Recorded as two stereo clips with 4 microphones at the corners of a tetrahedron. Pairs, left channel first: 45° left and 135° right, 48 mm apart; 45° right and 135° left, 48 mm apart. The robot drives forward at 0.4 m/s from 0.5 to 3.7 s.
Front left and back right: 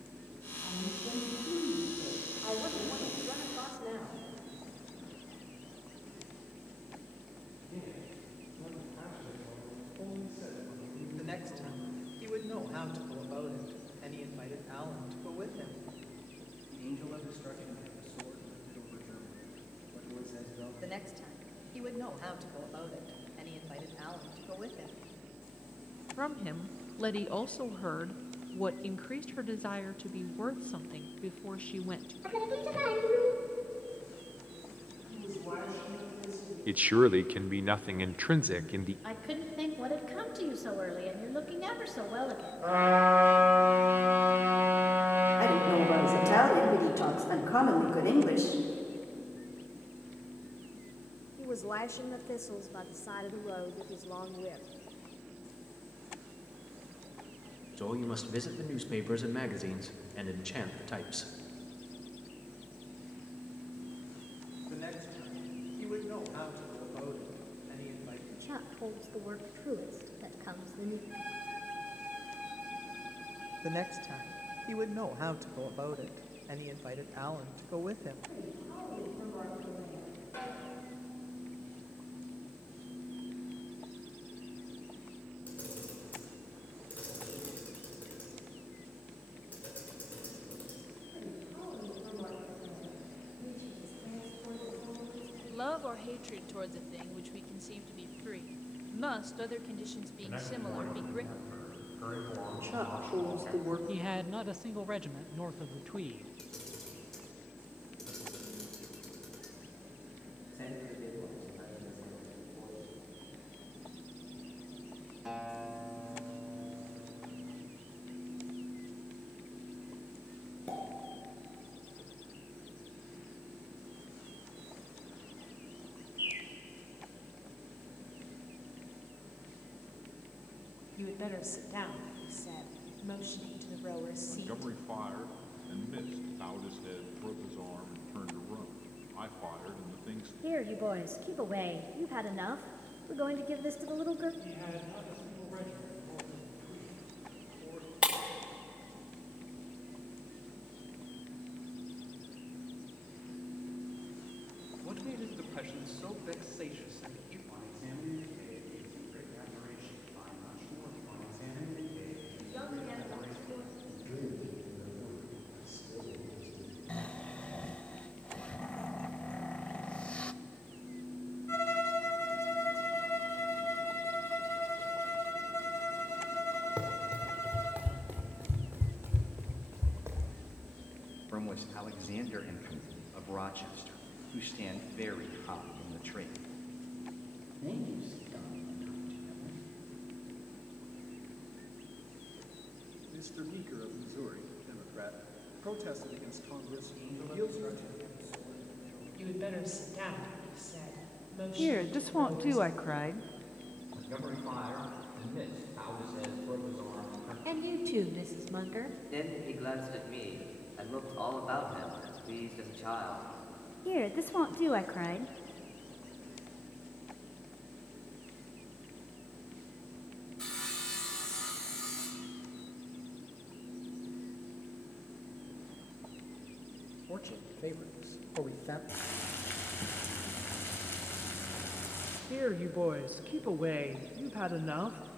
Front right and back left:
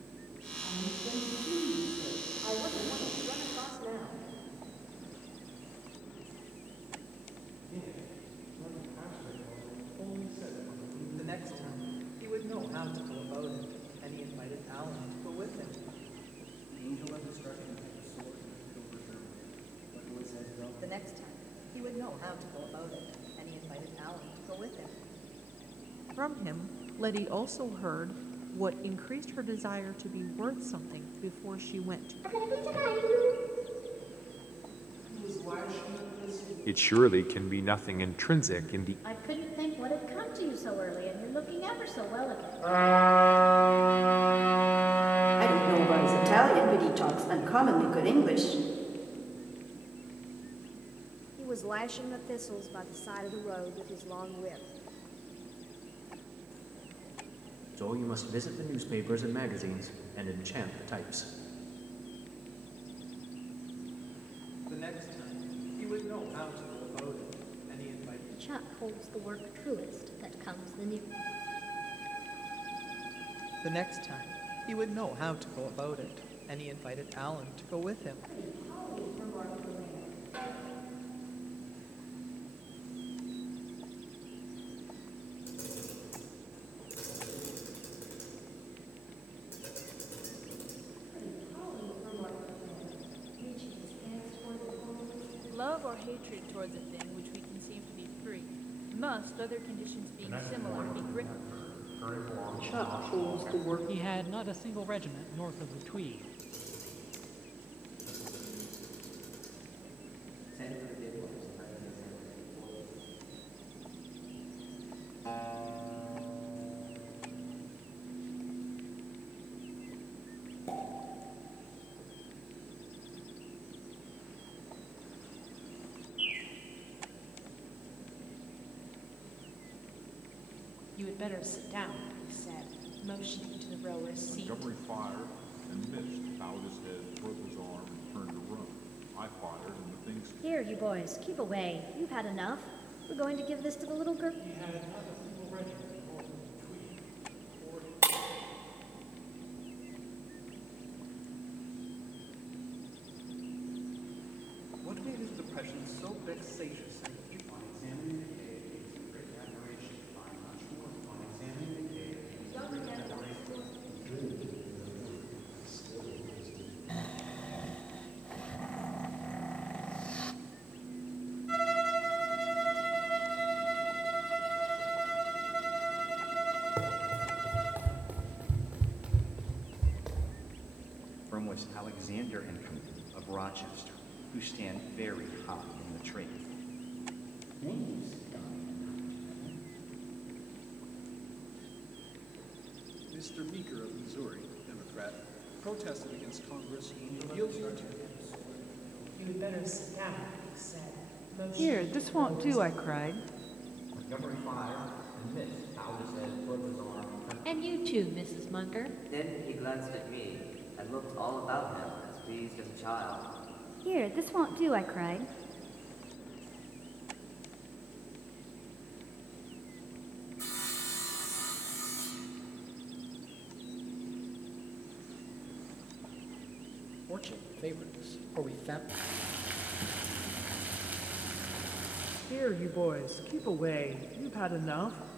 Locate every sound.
0.6 s a woman speaking: 95° left, 3 m; by 3.2 s 115° left, 3 m
2.4 s a woman speaking: 120° left, 3 m; by 4.2 s 130° left, 3.5 m
7.6 s a man speaking: 75° left, 4 m
11.2 s a woman speaking: 140° left, 2.5 m
16.7 s a man speaking: 15° right, 2 m
20.8 s a woman speaking: 145° left, 1.6 m
26.2 s a woman speaking: 110° left, 0.5 m
32.2 s singing: 160° left, 1.7 m
35.1 s a woman speaking: 45° left, 8 m
36.7 s a man speaking: 75° right, 0.5 m
39.0 s a woman speaking: 50° right, 2.5 m
42.6 s a trumpet: 90° right, 3.5 m
45.4 s a woman speaking: 50° left, 3.5 m
51.4 s a woman speaking: 30° left, 0.9 m
57.8 s a man speaking: 125° left, 1.6 m
64.7 s a woman speaking: 10° left, 3.5 m
68.3 s a woman speaking: 150° right, 1.5 m
71.1 s a violin: 60° right, 5 m
73.6 s a woman speaking: 140° right, 0.6 m
78.3 s a woman speaking: 45° left, 9.5 m
80.3 s a snare drum: 75° left, 6 m
85.5 s a camera shutter: 5° right, 5 m
91.1 s a woman speaking: 30° left, 8.5 m
95.5 s a woman speaking: 135° left, 0.6 m
100.2 s a man speaking: 100° left, 5.5 m
102.5 s a woman speaking: 105° right, 2.5 m
103.9 s a man speaking: 80° right, 0.5 m
106.4 s a camera shutter: 35° right, 5 m
110.5 s a man speaking: 10° left, 8 m
115.2 s a guitar: 55° right, 2 m
120.7 s a pop: 15° right, 5 m
126.2 s a bird: 165° right, 1.0 m
131.0 s a woman speaking: 20° left, 1.6 m
134.3 s a man speaking: 160° left, 1.0 m
140.4 s a woman speaking: 150° right, 0.8 m
144.4 s a man speaking: 85° left, 5 m
148.0 s breaking glass: 155° left, 2.5 m
154.8 s a man speaking: 155° left, 2.5 m
157.5 s a man speaking: 60° right, 3 m
161.1 s a man speaking: 70° left, 5 m
162.4 s a woman speaking: 35° right, 2.5 m
163.9 s a man speaking: 20° left, 5.5 m
166.9 s snoring: 5° right, 0.5 m
171.5 s a violin: 45° left, 3 m
176.8 s running footsteps: 160° left, 2.5 m; by 180.3 s 140° right, 2 m
181.3 s a man speaking: 5° right, 1.5 m
187.6 s a man speaking: 75° right, 2.5 m
193.1 s a man speaking: 140° right, 1.7 m
196.9 s a man speaking: 5° left, 5 m
199.2 s a woman speaking: 135° left, 5.5 m
201.6 s a woman speaking: straight ahead, 0.7 m
203.9 s a man speaking: 80° right, 4.5 m
207.4 s a woman speaking: 115° right, 1.2 m
209.1 s a man speaking: 15° right, 3 m
213.8 s a woman speaking: 85° left, 0.7 m
220.4 s sawing: 30° right, 2.5 m
227.1 s a man speaking: 40° left, 1.3 m
228.9 s boiling: 80° left, 3 m
232.3 s a woman speaking: 80° right, 0.8 m